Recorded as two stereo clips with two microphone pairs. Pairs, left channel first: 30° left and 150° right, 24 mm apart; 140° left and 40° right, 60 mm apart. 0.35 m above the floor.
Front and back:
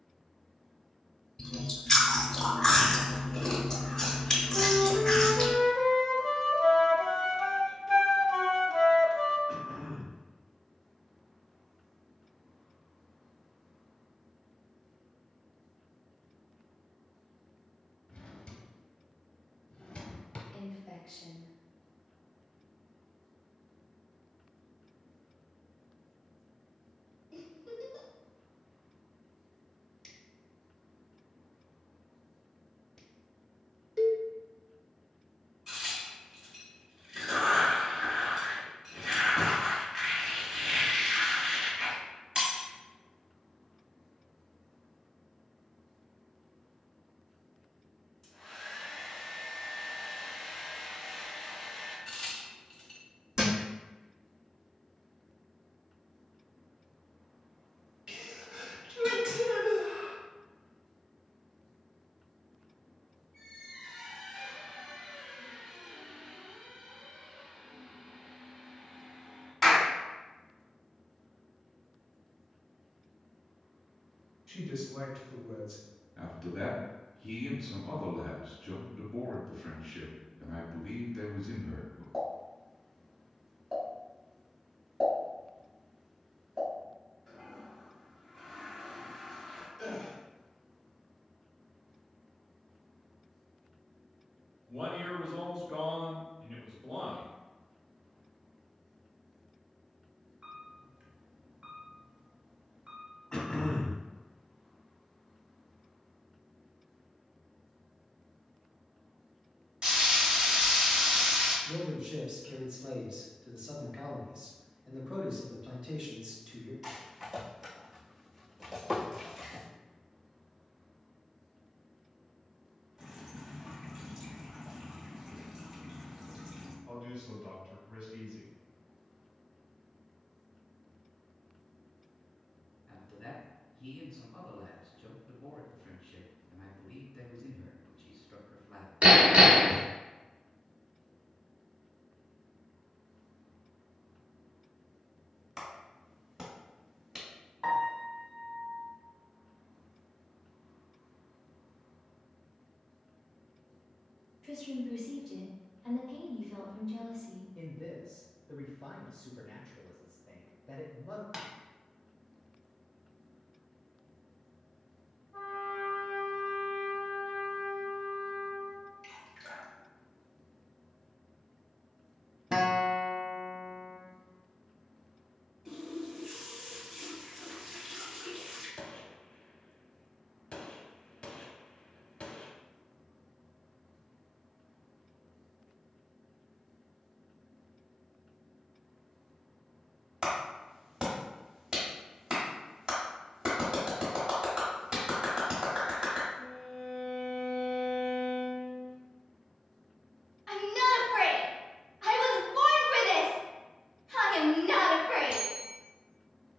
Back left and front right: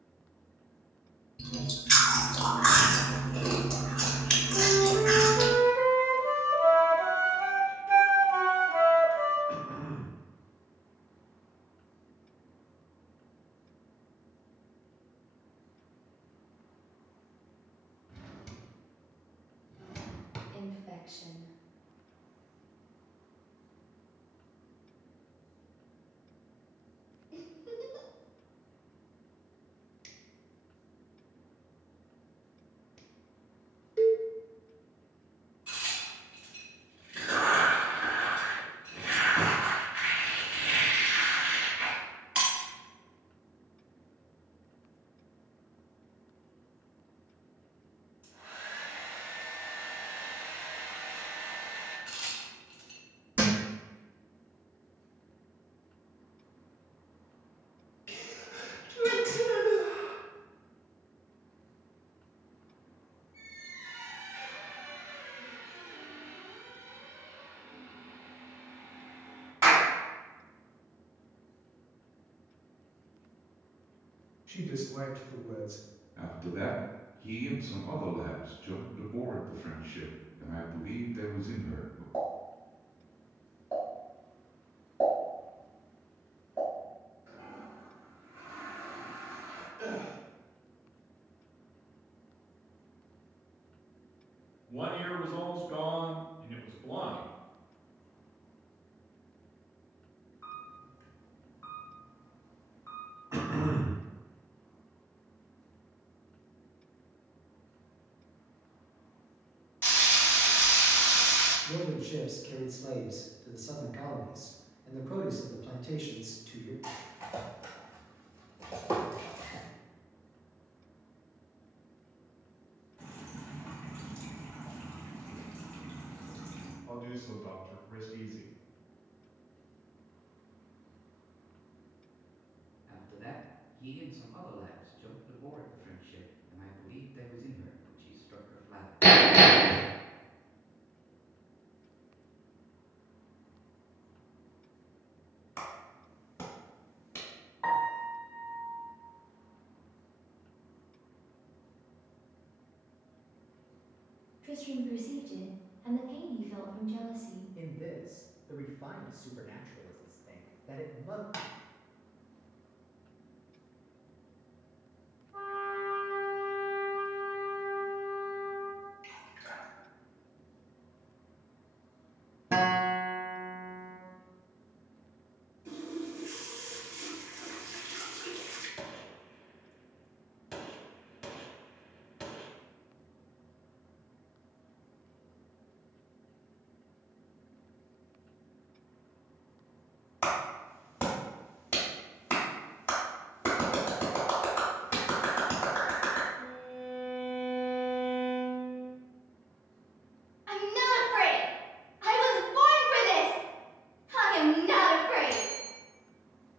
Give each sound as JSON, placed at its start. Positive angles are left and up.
{"t": 1.4, "sound": "chewing", "azimuth_deg": 70, "distance_m": 0.7}
{"t": 4.5, "sound": "a flute", "azimuth_deg": -55, "distance_m": 0.5}
{"t": 9.5, "sound": "throat clearing", "azimuth_deg": 155, "distance_m": 0.7}
{"t": 18.1, "sound": "a drawer", "azimuth_deg": 60, "distance_m": 0.6}
{"t": 20.5, "sound": "a woman speaking", "azimuth_deg": 50, "distance_m": 1.0}
{"t": 27.3, "sound": "a giggle", "azimuth_deg": -95, "distance_m": 1.8}
{"t": 30.0, "sound": "a finger snap", "azimuth_deg": 60, "distance_m": 0.8}
{"t": 34.0, "sound": "a cowbell", "azimuth_deg": 135, "distance_m": 0.6}
{"t": 35.7, "sound": "a crack", "azimuth_deg": -95, "distance_m": 1.3}
{"t": 42.4, "sound": "breaking glass", "azimuth_deg": -110, "distance_m": 1.4}
{"t": 48.2, "sound": "a hair dryer", "azimuth_deg": -50, "distance_m": 1.6}
{"t": 52.1, "sound": "a crack", "azimuth_deg": 35, "distance_m": 0.8}
{"t": 53.4, "sound": "a thud", "azimuth_deg": -100, "distance_m": 0.8}
{"t": 58.1, "sound": "a sneeze", "azimuth_deg": 165, "distance_m": 1.4}
{"t": 63.3, "sound": "a squeak", "azimuth_deg": -80, "distance_m": 0.9}
{"t": 69.6, "sound": "a clap", "azimuth_deg": -70, "distance_m": 1.9}
{"t": 74.5, "sound": "a man speaking", "azimuth_deg": -90, "distance_m": 1.9}
{"t": 76.2, "sound": "a man speaking", "azimuth_deg": -60, "distance_m": 1.8}
{"t": 82.1, "sound": "a pop", "azimuth_deg": 175, "distance_m": 1.5}
{"t": 87.3, "sound": "a toilet flushing", "azimuth_deg": -80, "distance_m": 1.8}
{"t": 89.8, "sound": "a gasp", "azimuth_deg": -50, "distance_m": 1.0}
{"t": 94.7, "sound": "a man speaking", "azimuth_deg": -140, "distance_m": 1.5}
{"t": 100.4, "sound": "a camera shutter", "azimuth_deg": 170, "distance_m": 0.9}
{"t": 103.3, "sound": "throat clearing", "azimuth_deg": -25, "distance_m": 0.8}
{"t": 109.8, "sound": "frying", "azimuth_deg": 180, "distance_m": 1.2}
{"t": 111.7, "sound": "a man speaking", "azimuth_deg": -130, "distance_m": 1.1}
{"t": 116.8, "sound": "a rattle", "azimuth_deg": -75, "distance_m": 1.4}
{"t": 123.0, "sound": "dripping", "azimuth_deg": -175, "distance_m": 0.9}
{"t": 126.8, "sound": "a man speaking", "azimuth_deg": -160, "distance_m": 1.8}
{"t": 132.9, "sound": "a man speaking", "azimuth_deg": -35, "distance_m": 1.3}
{"t": 139.0, "sound": "hammering", "azimuth_deg": -165, "distance_m": 1.1}
{"t": 145.6, "sound": "a clap", "azimuth_deg": 145, "distance_m": 1.1}
{"t": 147.6, "sound": "a piano", "azimuth_deg": 125, "distance_m": 0.9}
{"t": 154.4, "sound": "a woman speaking", "azimuth_deg": -65, "distance_m": 1.3}
{"t": 157.6, "sound": "a man speaking", "azimuth_deg": 25, "distance_m": 0.9}
{"t": 161.3, "sound": "tapping", "azimuth_deg": 135, "distance_m": 0.7}
{"t": 165.3, "sound": "a trumpet", "azimuth_deg": 20, "distance_m": 0.7}
{"t": 169.0, "sound": "dripping", "azimuth_deg": -50, "distance_m": 1.4}
{"t": 172.5, "sound": "a guitar", "azimuth_deg": -90, "distance_m": 0.5}
{"t": 175.7, "sound": "a running tap", "azimuth_deg": -80, "distance_m": 1.4}
{"t": 178.8, "sound": "a gunshot", "azimuth_deg": 55, "distance_m": 0.5}
{"t": 190.2, "sound": "a clap", "azimuth_deg": 180, "distance_m": 1.3}
{"t": 196.4, "sound": "a violin", "azimuth_deg": 20, "distance_m": 1.0}
{"t": 200.5, "sound": "a shout", "azimuth_deg": -80, "distance_m": 1.3}
{"t": 205.3, "sound": "a bell", "azimuth_deg": 170, "distance_m": 1.1}